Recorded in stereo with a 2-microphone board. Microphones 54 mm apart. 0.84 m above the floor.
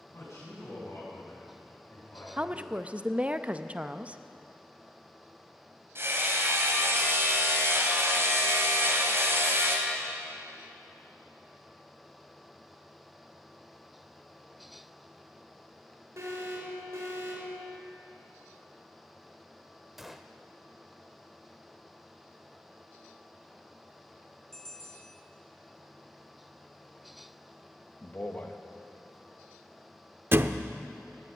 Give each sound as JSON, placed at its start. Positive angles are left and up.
{"t": 0.1, "sound": "a man speaking", "side_deg": 70, "distance_m": 7.0}
{"t": 2.4, "sound": "a woman speaking", "side_deg": -25, "distance_m": 0.5}
{"t": 6.0, "sound": "hammering", "side_deg": -50, "distance_m": 2.5}
{"t": 16.2, "sound": "an alarm", "side_deg": -65, "distance_m": 3.5}
{"t": 20.0, "sound": "a gunshot", "side_deg": -5, "distance_m": 0.6}
{"t": 24.5, "sound": "a bell", "side_deg": 10, "distance_m": 0.7}
{"t": 28.0, "sound": "a man speaking", "side_deg": 35, "distance_m": 1.1}
{"t": 30.3, "sound": "a thud", "side_deg": -40, "distance_m": 0.5}